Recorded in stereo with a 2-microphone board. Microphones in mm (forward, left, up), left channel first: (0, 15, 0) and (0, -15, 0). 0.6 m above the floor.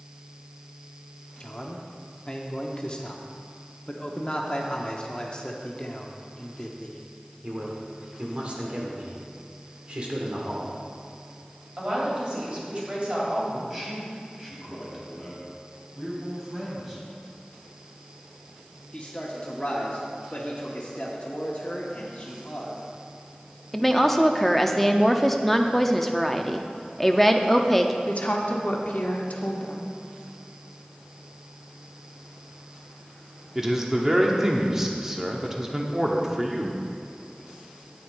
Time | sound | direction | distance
1.4 | a man speaking | 30° left (ahead or behind) | 1.0 m
7.4 | a man speaking | 40° right (ahead or behind) | 2 m
11.8 | a woman speaking | 30° right (ahead or behind) | 3.5 m
13.5 | a man speaking | 15° right (ahead or behind) | 3.5 m
18.9 | a man speaking | 40° left (ahead or behind) | 1.3 m
23.7 | a woman speaking | 5° left (ahead or behind) | 0.6 m
28.1 | a woman speaking | 55° left (ahead or behind) | 1.3 m
33.5 | a man speaking | 15° right (ahead or behind) | 1.2 m